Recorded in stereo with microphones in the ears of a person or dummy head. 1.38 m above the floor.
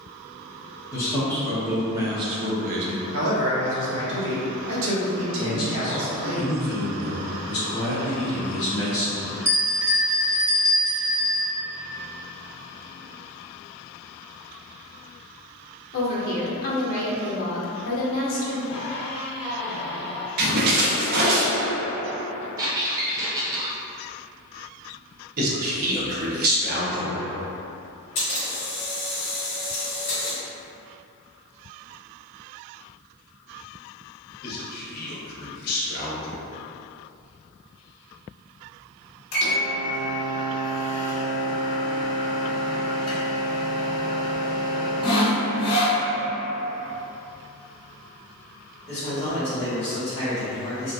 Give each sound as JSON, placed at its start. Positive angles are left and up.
{"t": 0.9, "sound": "a man speaking", "side_deg": 20, "distance_m": 1.1}
{"t": 3.1, "sound": "a man speaking", "side_deg": -70, "distance_m": 1.0}
{"t": 5.4, "sound": "a man speaking", "side_deg": 55, "distance_m": 1.2}
{"t": 9.4, "sound": "a bell", "side_deg": -15, "distance_m": 1.5}
{"t": 15.9, "sound": "a woman speaking", "side_deg": 55, "distance_m": 0.7}
{"t": 18.7, "sound": "a squeak", "side_deg": 5, "distance_m": 0.6}
{"t": 20.4, "sound": "a splash", "side_deg": -50, "distance_m": 0.6}
{"t": 22.6, "sound": "a squeak", "side_deg": -20, "distance_m": 0.8}
{"t": 25.4, "sound": "a man speaking", "side_deg": -50, "distance_m": 0.9}
{"t": 28.1, "sound": "a camera shutter", "side_deg": 25, "distance_m": 1.1}
{"t": 34.4, "sound": "a man speaking", "side_deg": 55, "distance_m": 1.0}
{"t": 39.3, "sound": "a microwave", "side_deg": 60, "distance_m": 1.3}
{"t": 45.0, "sound": "sawing", "side_deg": 25, "distance_m": 1.1}
{"t": 48.9, "sound": "a man speaking", "side_deg": 30, "distance_m": 1.4}